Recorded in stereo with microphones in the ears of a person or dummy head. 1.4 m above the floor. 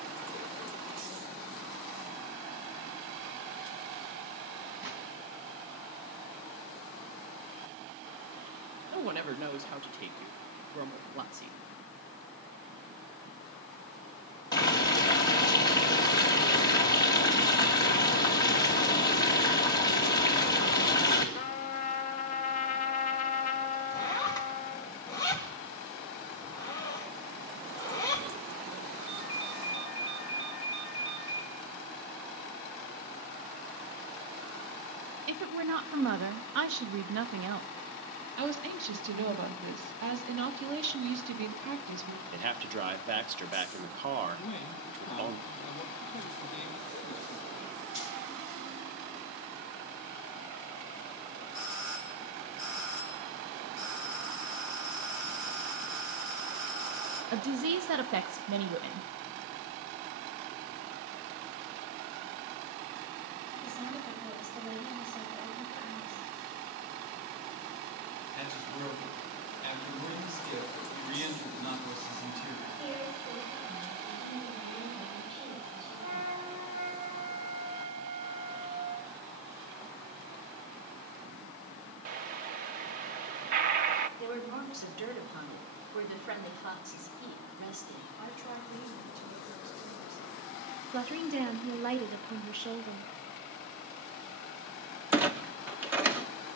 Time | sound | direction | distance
4.8 | a gunshot | 65° right (ahead or behind) | 4 m
8.9 | a woman speaking | 50° right (ahead or behind) | 1.1 m
14.5 | boiling | 20° left (ahead or behind) | 2 m
21.4 | a trumpet | 40° left (ahead or behind) | 0.9 m
23.9 | a zipper | 15° left (ahead or behind) | 2 m
29.1 | a ringtone | 60° right (ahead or behind) | 4 m
35.3 | a woman speaking | 70° right (ahead or behind) | 0.9 m
38.4 | a woman speaking | 65° right (ahead or behind) | 1.5 m
42.3 | a man speaking | 45° right (ahead or behind) | 0.9 m
44.4 | a man speaking | 35° left (ahead or behind) | 2 m
47.9 | a dropped coin | 65° right (ahead or behind) | 5 m
51.5 | a doorbell | 80° right | 4 m
57.3 | a woman speaking | 75° right (ahead or behind) | 0.7 m
63.5 | a woman speaking | 25° right (ahead or behind) | 10 m
68.3 | a man speaking | 50° right (ahead or behind) | 9.5 m
72.8 | a woman speaking | 35° right (ahead or behind) | 5.5 m
76.0 | a flute | 40° right (ahead or behind) | 2 m
82.0 | an explosion | 45° right (ahead or behind) | 0.7 m
84.2 | a woman speaking | 70° right (ahead or behind) | 3.5 m
88.2 | a woman speaking | 85° right | 6.5 m
90.9 | a woman speaking | 55° right (ahead or behind) | 1.8 m
95.1 | a clunk | 15° right (ahead or behind) | 0.7 m